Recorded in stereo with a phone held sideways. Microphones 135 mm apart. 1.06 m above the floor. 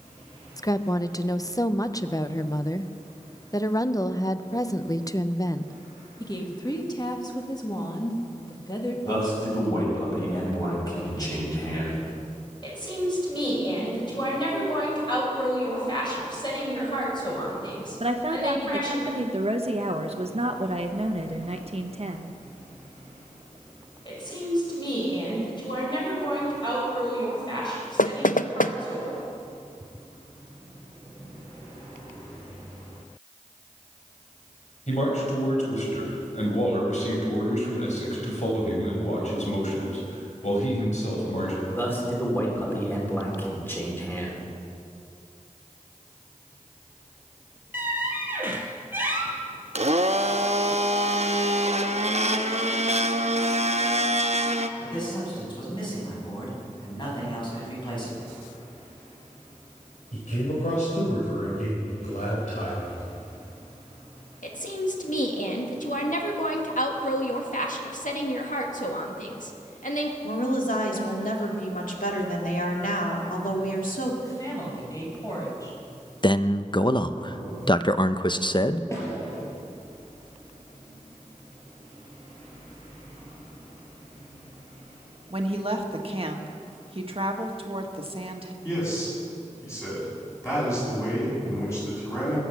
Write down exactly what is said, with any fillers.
Scrap wanted to know so much about her mother that Arundel had presently to invent. He gave three taps with his wand, the feathered... Thus did the white puppy and black king chain hand. It seems to me, Anne, that you are never going to outgrow your fashion of setting your heart so on things. But I found out that the company of the Rosy Hours was not what I had known it in nineteen ten. It seems to me, Anne, that you are never going to outgrow your fashion of setting your heart so on. He marched towards Worcester, and Waller received orders from Essex to follow him and watch his motions, while he himself marched. Thus did the white puppy and black king change hand. This substance was missing, my lord, and nothing else could replace it. He came across the river and gave me glad tidings. It seems to me, Anne, that you are never going to outgrow your fashion of setting your heart so on things. And they... Marilla's eyes will never be much better than they are now, although we are so crammed to eat porridge. Then go along, Doctor Arnquist said. When he left the camp, he traveled toward the sand. Yes, he said, that is the way in which the tyrannical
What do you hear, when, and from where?
0.6 s a woman speaking: 25° left (ahead or behind), 0.6 m
6.2 s a woman speaking: 30° left (ahead or behind), 1.8 m
9.1 s a man speaking: 30° left (ahead or behind), 7.5 m
12.6 s a woman speaking: 35° left (ahead or behind), 5.5 m
18.0 s a woman speaking: 50° right (ahead or behind), 1.0 m
24.1 s a woman speaking: 35° left (ahead or behind), 4.5 m
28.0 s knocking: 75° left (ahead or behind), 0.5 m
34.9 s a man speaking: 60° left (ahead or behind), 5 m
41.8 s a man speaking: 15° left (ahead or behind), 3.5 m
47.7 s a squeak: 15° right (ahead or behind), 2.5 m
49.8 s a blender: 55° right (ahead or behind), 0.7 m
54.8 s a man speaking: 35° left (ahead or behind), 6.5 m
60.1 s a man speaking: 65° left (ahead or behind), 4 m
64.4 s a woman speaking: 70° left (ahead or behind), 2 m
70.2 s a woman speaking: 85° left, 2.5 m
74.2 s a man speaking: 25° left (ahead or behind), 5 m
76.2 s a man speaking: 35° left (ahead or behind), 0.6 m
78.9 s a snare drum: 20° left (ahead or behind), 4.5 m
85.3 s a woman speaking: 45° right (ahead or behind), 1.4 m
88.6 s a man speaking: 20° left (ahead or behind), 7.5 m